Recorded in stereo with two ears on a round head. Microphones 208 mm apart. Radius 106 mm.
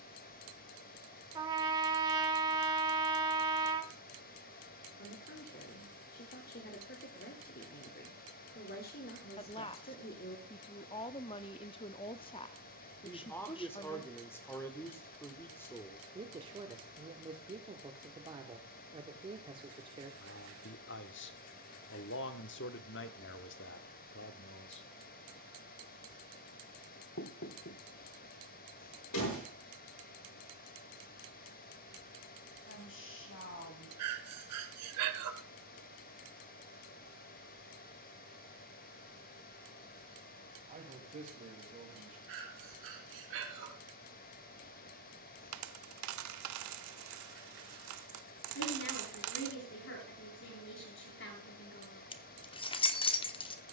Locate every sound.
1.4 s a trumpet: 15° right (ahead or behind), 1.0 m
5.0 s a woman speaking: 40° left (ahead or behind), 1.8 m
9.4 s a woman speaking: 20° left (ahead or behind), 0.6 m
13.0 s a man speaking: 10° left (ahead or behind), 1.6 m
16.1 s a man speaking: 20° right (ahead or behind), 1.1 m
20.2 s a man speaking: 50° left (ahead or behind), 1.2 m
27.2 s knocking: 50° left (ahead or behind), 0.9 m
29.1 s a door slam: 75° left (ahead or behind), 8.5 m
32.7 s a woman speaking: 60° left (ahead or behind), 5 m
34.0 s breathing: 70° right (ahead or behind), 1.7 m
40.7 s a man speaking: 40° right (ahead or behind), 5 m
42.3 s breathing: 60° right (ahead or behind), 3.5 m
45.5 s a dropped coin: 85° right, 0.6 m
48.5 s a woman speaking: 55° left (ahead or behind), 9 m
52.1 s keys jangling: 20° left (ahead or behind), 0.7 m